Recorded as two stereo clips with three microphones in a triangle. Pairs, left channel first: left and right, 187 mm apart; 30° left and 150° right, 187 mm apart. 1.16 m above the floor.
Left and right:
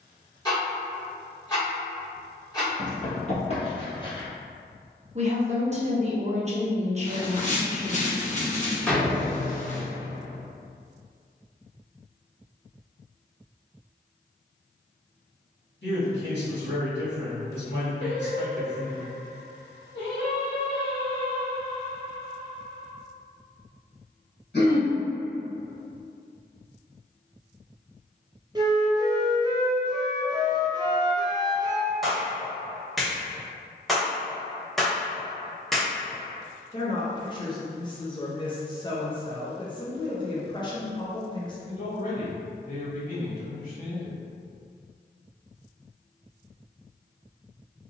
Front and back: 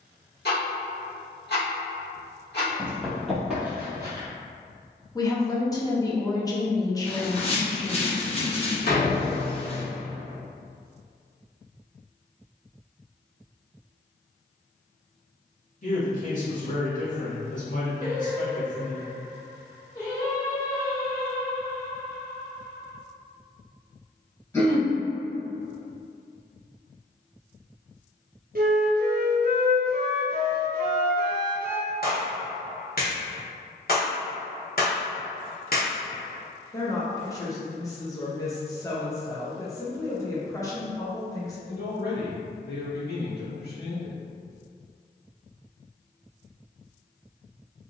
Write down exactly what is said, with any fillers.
We have learned to know the origin and nature of our country. Here, the case was very different, as might have been expected from the. They're not pictures of Missus or Miss So and so, but simply of the impression the public thinks. And already, they are beginning to understand it.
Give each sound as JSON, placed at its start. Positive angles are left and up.
{"t": 0.5, "sound": "ticking", "azimuth_deg": 25, "distance_m": 1.4}
{"t": 2.8, "sound": "running footsteps", "azimuth_deg": 100, "distance_m": 1.6}
{"t": 5.2, "sound": "a woman speaking", "azimuth_deg": -40, "distance_m": 0.8}
{"t": 7.0, "sound": "a bird", "azimuth_deg": 70, "distance_m": 0.8}
{"t": 8.9, "sound": "a door slam", "azimuth_deg": 5, "distance_m": 1.0}
{"t": 15.8, "sound": "a man speaking", "azimuth_deg": 75, "distance_m": 1.8}
{"t": 18.0, "sound": "singing", "azimuth_deg": 95, "distance_m": 1.7}
{"t": 24.5, "sound": "throat clearing", "azimuth_deg": 100, "distance_m": 2.0}
{"t": 28.6, "sound": "a flute", "azimuth_deg": -155, "distance_m": 0.6}
{"t": 32.0, "sound": "a clap", "azimuth_deg": 0, "distance_m": 0.9}
{"t": 36.7, "sound": "a woman speaking", "azimuth_deg": 75, "distance_m": 0.6}
{"t": 41.7, "sound": "a man speaking", "azimuth_deg": 50, "distance_m": 1.3}